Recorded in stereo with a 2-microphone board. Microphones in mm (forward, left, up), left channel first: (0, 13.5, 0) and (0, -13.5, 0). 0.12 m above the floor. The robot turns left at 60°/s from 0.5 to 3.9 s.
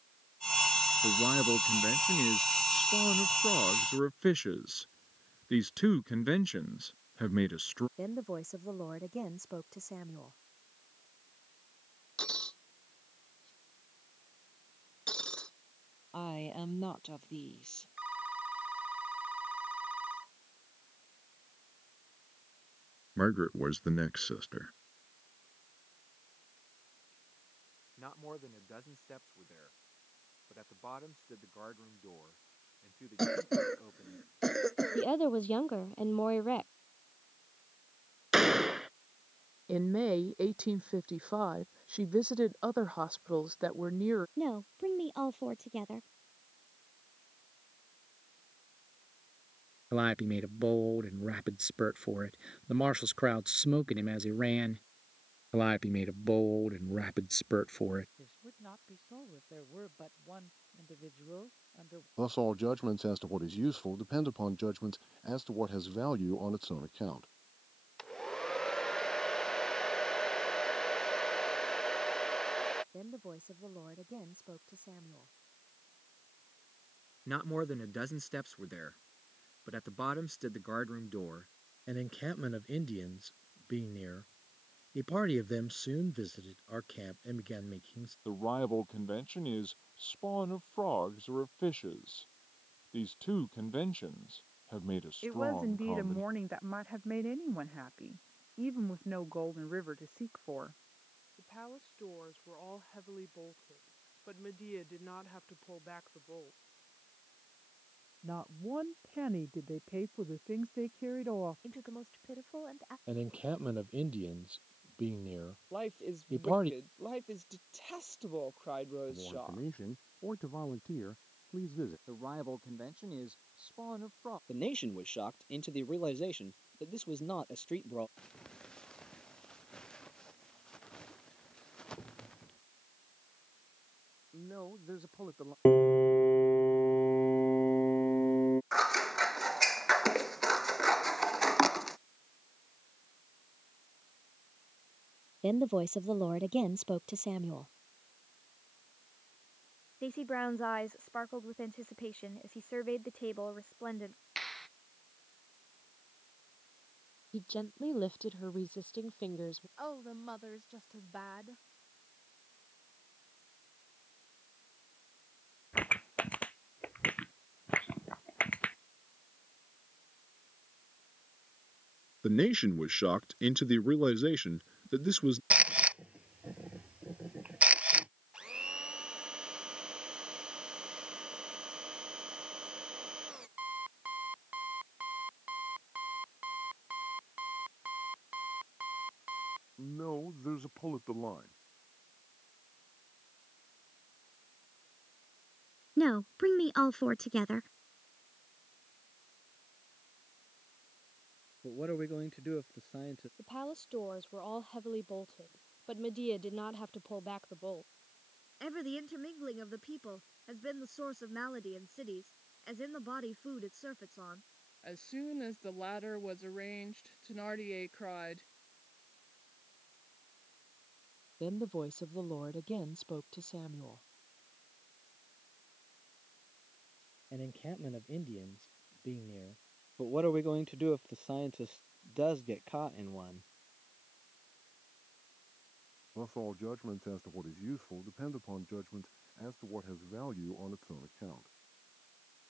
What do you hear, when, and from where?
1.0 s a man speaking: 10° left (ahead or behind); by 7.9 s 10° right (ahead or behind)
8.0 s a woman speaking: 10° right (ahead or behind)
12.2 s cutlery clinking: 40° left (ahead or behind)
16.1 s a woman speaking: 25° left (ahead or behind)
18.0 s a phone ringing: 70° right (ahead or behind)
23.2 s a man speaking: 20° left (ahead or behind)
28.0 s a man speaking: 30° left (ahead or behind)
33.2 s a cough: 5° left (ahead or behind)
35.0 s a woman speaking: 70° left (ahead or behind)
38.3 s a gunshot: 20° right (ahead or behind)
39.7 s a woman speaking: 45° right (ahead or behind)
44.4 s a woman speaking: 20° right (ahead or behind)
49.9 s a man speaking: 30° right (ahead or behind)
55.5 s a man speaking: 10° left (ahead or behind)
58.2 s a man speaking: 20° right (ahead or behind)
62.2 s a man speaking: 5° right (ahead or behind)
68.0 s a hair dryer: 15° left (ahead or behind)
72.9 s a woman speaking: 55° right (ahead or behind)
77.3 s a man speaking: 5° left (ahead or behind)
81.9 s a man speaking: 5° left (ahead or behind)
88.2 s a man speaking: 45° left (ahead or behind)
95.2 s a woman speaking: 55° right (ahead or behind)
101.4 s a woman speaking: 35° left (ahead or behind)
108.2 s a woman speaking: 55° right (ahead or behind)
111.6 s a woman speaking: 10° right (ahead or behind)
113.1 s a man speaking: 60° right (ahead or behind)
115.7 s a woman speaking: 5° left (ahead or behind)
119.1 s a man speaking: 65° left (ahead or behind)
122.1 s a man speaking: 55° right (ahead or behind)
124.5 s a man speaking: 30° left (ahead or behind)
128.2 s crumpling: 25° left (ahead or behind)
134.3 s a man speaking: 65° right (ahead or behind)
135.7 s a piano: 60° left (ahead or behind)
138.7 s scissors: 15° left (ahead or behind)
145.4 s a woman speaking: 40° right (ahead or behind)
150.0 s a woman speaking: 45° left (ahead or behind)
154.4 s a clap: 15° left (ahead or behind)
157.3 s a woman speaking: 65° left (ahead or behind)
159.8 s a woman speaking: 5° right (ahead or behind)
165.7 s a pop: 55° left (ahead or behind)
172.2 s a man speaking: 30° right (ahead or behind)
175.5 s a camera shutter: 60° right (ahead or behind)
178.3 s a blender: 45° right (ahead or behind)
183.6 s an alarm clock: 80° right
189.8 s a man speaking: 40° left (ahead or behind)
196.0 s a woman speaking: 20° left (ahead or behind)
201.6 s a man speaking: 20° left (ahead or behind)
203.4 s a woman speaking: 15° left (ahead or behind)
208.6 s a woman speaking: 5° left (ahead or behind)
214.8 s a woman speaking: 25° left (ahead or behind)
221.4 s a woman speaking: 45° left (ahead or behind)
227.3 s a man speaking: 30° left (ahead or behind)
230.0 s a man speaking: 30° right (ahead or behind)
236.2 s a man speaking: 5° left (ahead or behind)